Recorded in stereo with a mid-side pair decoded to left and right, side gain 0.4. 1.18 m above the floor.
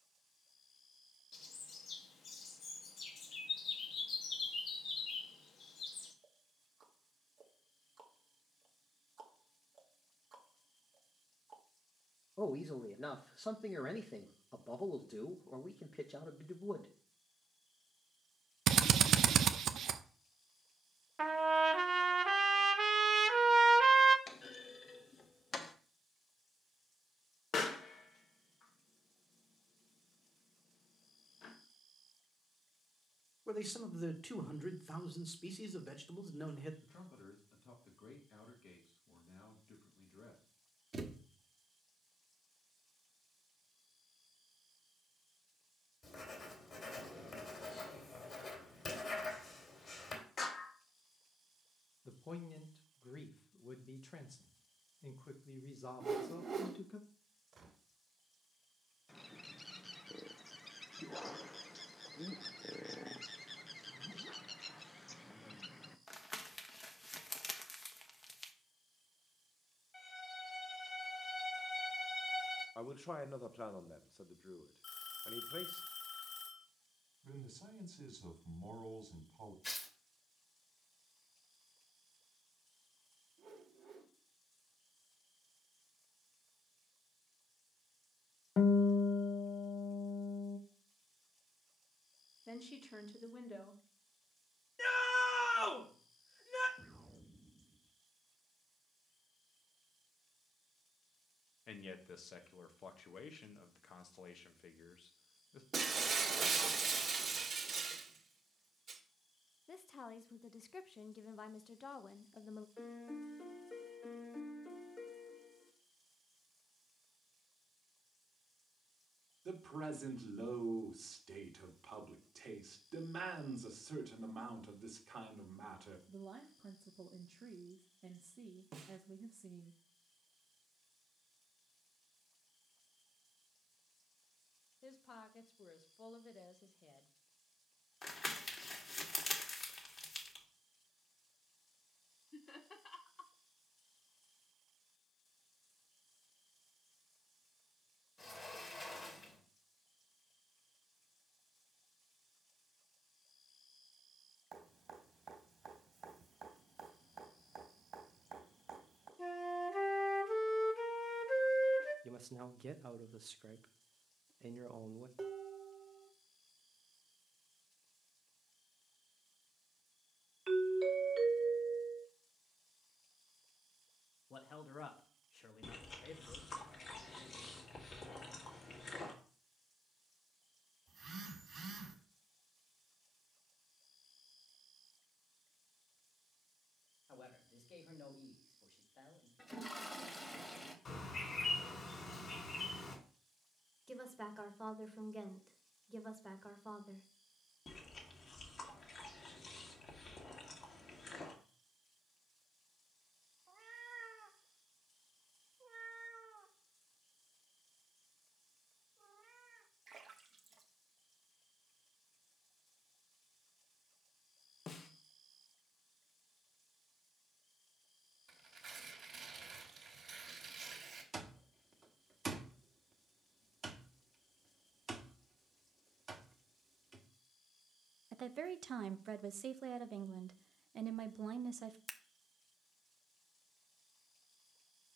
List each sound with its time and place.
1.3 s a bird: 65° left, 1.2 m
6.2 s ticking: 55° right, 1.5 m
12.4 s a man speaking: 20° left, 1.0 m
18.7 s a drill: 70° right, 0.5 m
21.2 s a trumpet: 30° right, 0.8 m
24.3 s a clunk: 45° left, 1.1 m
27.5 s a pop: 65° left, 1.2 m
33.5 s a man speaking: 10° left, 1.5 m
36.8 s a man speaking: 70° left, 1.7 m
40.9 s a thud: 35° right, 1.6 m
46.0 s writing: 50° left, 2.5 m
50.4 s a clap: 45° left, 2.5 m
52.0 s a man speaking: 40° left, 1.1 m
56.0 s a whoosh: 45° right, 2 m
57.5 s a gunshot: 50° right, 2.5 m
59.1 s a bird: 15° left, 0.7 m
66.1 s crumpling: 15° left, 1.1 m
69.9 s a violin: 40° left, 2 m
72.8 s a man speaking: 25° left, 0.9 m
74.8 s a phone ringing: 60° left, 1.9 m
77.2 s a man speaking: 55° right, 2.5 m
79.6 s tearing paper: 15° left, 1.6 m
83.4 s a whoosh: 65° right, 1.5 m
88.6 s a guitar: 55° left, 0.9 m
92.5 s a woman speaking: 25° left, 1.4 m
94.8 s a scream: 35° left, 1.5 m
96.8 s an explosion: 5° right, 1.2 m
101.7 s a man speaking: 60° left, 1.0 m
105.7 s breaking glass: 50° right, 2.0 m
109.7 s a woman speaking: 45° left, 0.7 m
112.8 s a piano: 25° left, 1.1 m
119.5 s a man speaking: 55° right, 2 m
126.1 s a woman speaking: 45° right, 1.2 m
128.7 s a snare drum: 60° right, 0.9 m
134.8 s a woman speaking: 50° left, 1.1 m
138.0 s crumpling: 40° left, 1.7 m
142.3 s laughter: 35° left, 1.6 m
148.2 s a sliding door: 35° left, 1.8 m
154.5 s dripping: 55° right, 2.5 m
159.2 s a flute: 15° left, 1.4 m
162.0 s a man speaking: 50° right, 0.8 m
165.2 s dishes clattering: 30° right, 1.4 m
170.5 s a doorbell: 35° right, 1.2 m
174.3 s a man speaking: 55° left, 1.1 m
175.6 s chewing: 50° left, 1.8 m
180.9 s a phone buzzing: 45° right, 2.5 m
187.1 s a man speaking: 65° left, 2.0 m
189.4 s a toilet flushing: 15° left, 1.6 m
190.8 s a bird: 55° left, 2.5 m
193.9 s a woman speaking: 5° right, 1.5 m
197.7 s chewing: 50° left, 1.8 m
203.5 s a cat meowing: 45° right, 0.9 m
209.9 s a splash: 45° right, 1.4 m
214.7 s a snare drum: 50° left, 0.9 m
218.3 s tearing paper: 55° right, 2.5 m
221.1 s an alarm clock: 30° right, 1.4 m
228.1 s a woman speaking: 60° right, 0.7 m
231.9 s scissors: 15° left, 0.7 m